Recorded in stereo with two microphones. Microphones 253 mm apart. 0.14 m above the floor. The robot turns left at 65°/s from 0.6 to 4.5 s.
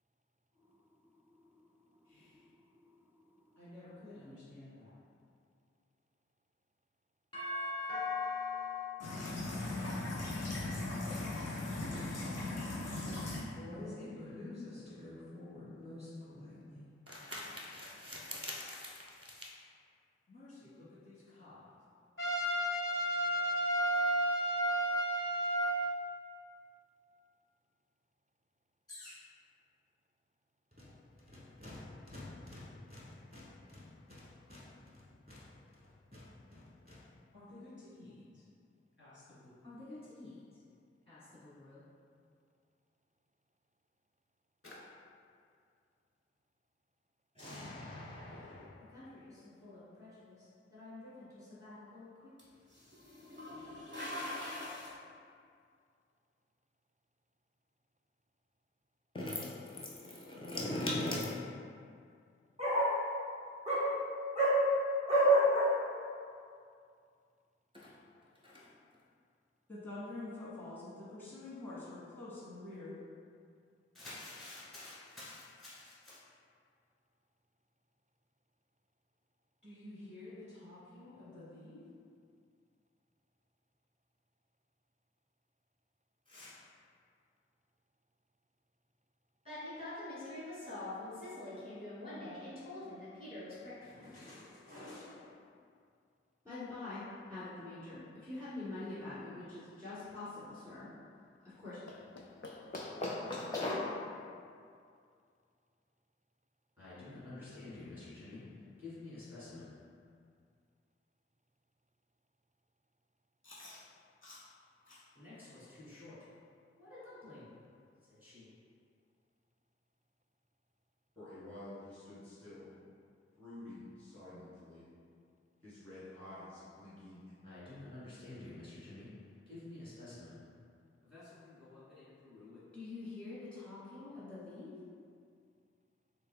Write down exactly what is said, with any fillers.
I never could understand that. Boys, it behooves us to go forward most politely. Mercy, look at these cots. Are they good to eat? Asked the Blue Bird. Are they good to eat? Asked the Bluebird. The country is so full of prejudice that I am driven to sabbatical quickly. The thundering footfalls of the pursuing horse were close in the rear. Do you hear the talking of the thief? But he thought the mystery was solved when Cicely came to him one day and told him that Peter was pregnant. By the by, added the Major, if you have any money about you, which is just possible, sir, of course. I do not understand you, Mister Jimmy. Give me a specimen. The next was too short. What a dumpling, said she. For a while he stood still, brooding silently, his red eyes blinking. I do not understand you, Mister Jimmy. Give me a specimen. A vessel can go up and in Peru with... Do you hear the talking of the thief?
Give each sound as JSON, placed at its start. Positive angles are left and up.
{"t": 2.0, "sound": "whispering", "azimuth_deg": -90, "distance_m": 1.9}
{"t": 3.5, "sound": "a woman speaking", "azimuth_deg": 170, "distance_m": 1.8}
{"t": 7.3, "sound": "a doorbell", "side_deg": 20, "distance_m": 1.6}
{"t": 9.0, "sound": "dripping", "side_deg": 75, "distance_m": 1.7}
{"t": 13.5, "sound": "a woman speaking", "side_deg": -25, "distance_m": 1.4}
{"t": 17.1, "sound": "crumpling", "side_deg": -65, "distance_m": 0.5}
{"t": 20.3, "sound": "a man speaking", "side_deg": 30, "distance_m": 1.3}
{"t": 22.2, "sound": "a trumpet", "side_deg": 50, "distance_m": 0.6}
{"t": 28.9, "sound": "a bird", "side_deg": 15, "distance_m": 2.0}
{"t": 30.7, "sound": "a rattle", "side_deg": -35, "distance_m": 0.7}
{"t": 37.3, "sound": "a woman speaking", "side_deg": 50, "distance_m": 1.9}
{"t": 39.6, "sound": "a woman speaking", "side_deg": 25, "distance_m": 1.5}
{"t": 44.6, "sound": "a drawer", "side_deg": 55, "distance_m": 0.6}
{"t": 47.4, "sound": "an explosion", "side_deg": -30, "distance_m": 1.2}
{"t": 48.8, "sound": "a woman speaking", "side_deg": -15, "distance_m": 1.9}
{"t": 52.4, "sound": "a toilet flushing", "side_deg": -45, "distance_m": 0.6}
{"t": 59.1, "sound": "dripping", "side_deg": 20, "distance_m": 0.6}
{"t": 62.6, "sound": "a dog barking", "side_deg": -25, "distance_m": 1.1}
{"t": 67.7, "sound": "a clunk", "side_deg": -20, "distance_m": 0.6}
{"t": 69.7, "sound": "a woman speaking", "side_deg": 10, "distance_m": 1.1}
{"t": 74.0, "sound": "crumpling", "side_deg": 0, "distance_m": 1.3}
{"t": 79.6, "sound": "a woman speaking", "side_deg": -30, "distance_m": 1.6}
{"t": 86.2, "sound": "tearing paper", "side_deg": 20, "distance_m": 1.2}
{"t": 89.5, "sound": "a woman speaking", "side_deg": -25, "distance_m": 1.8}
{"t": 93.8, "sound": "a splash", "side_deg": -35, "distance_m": 1.0}
{"t": 96.5, "sound": "a woman speaking", "side_deg": -15, "distance_m": 2.0}
{"t": 101.9, "sound": "running footsteps", "side_deg": 85, "distance_m": 0.6}
{"t": 106.8, "sound": "a man speaking", "side_deg": -10, "distance_m": 1.5}
{"t": 113.4, "sound": "chewing", "side_deg": 50, "distance_m": 1.0}
{"t": 115.2, "sound": "a man speaking", "side_deg": -5, "distance_m": 1.4}
{"t": 121.2, "sound": "a man speaking", "side_deg": 5, "distance_m": 1.9}
{"t": 127.4, "sound": "a man speaking", "side_deg": 20, "distance_m": 1.6}
{"t": 131.0, "sound": "a man speaking", "side_deg": -5, "distance_m": 1.4}
{"t": 132.7, "sound": "a woman speaking", "side_deg": 5, "distance_m": 1.3}